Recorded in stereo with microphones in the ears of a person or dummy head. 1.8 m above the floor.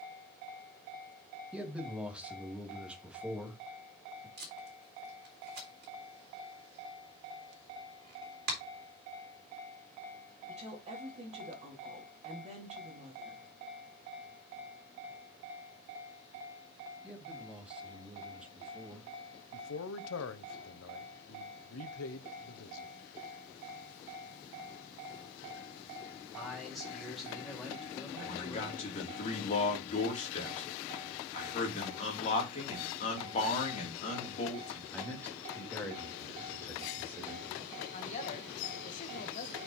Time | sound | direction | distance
1.5 | a man speaking | 5° right (ahead or behind) | 2.5 m
4.4 | tape being pulled | 50° right (ahead or behind) | 4 m
10.5 | a woman speaking | 30° right (ahead or behind) | 3 m
17.0 | a man speaking | 5° right (ahead or behind) | 2.5 m
19.5 | a man speaking | 85° left | 1.1 m
26.3 | a man speaking | 5° left (ahead or behind) | 4.5 m
28.2 | a man speaking | 40° left (ahead or behind) | 3.5 m
34.9 | a man speaking | 15° left (ahead or behind) | 3.5 m
37.9 | a woman speaking | 40° left (ahead or behind) | 2.0 m